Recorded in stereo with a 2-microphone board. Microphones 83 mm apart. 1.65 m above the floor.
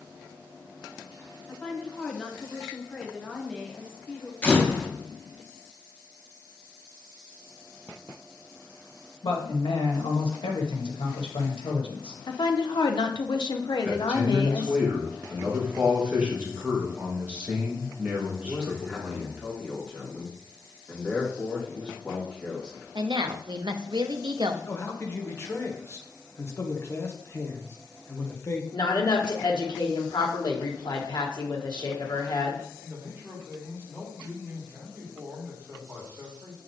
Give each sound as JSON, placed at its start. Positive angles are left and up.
{"t": 1.5, "sound": "a woman speaking", "side_deg": 10, "distance_m": 1.4}
{"t": 4.4, "sound": "a camera shutter", "side_deg": 20, "distance_m": 1.2}
{"t": 9.2, "sound": "a man speaking", "side_deg": 90, "distance_m": 1.3}
{"t": 12.3, "sound": "a woman speaking", "side_deg": 60, "distance_m": 0.7}
{"t": 13.8, "sound": "a man speaking", "side_deg": -15, "distance_m": 2.5}
{"t": 18.4, "sound": "a man speaking", "side_deg": 10, "distance_m": 2.5}
{"t": 22.9, "sound": "a woman speaking", "side_deg": -60, "distance_m": 0.6}
{"t": 24.7, "sound": "a man speaking", "side_deg": 30, "distance_m": 1.2}
{"t": 28.7, "sound": "a woman speaking", "side_deg": 55, "distance_m": 1.3}
{"t": 32.8, "sound": "a man speaking", "side_deg": -25, "distance_m": 3.0}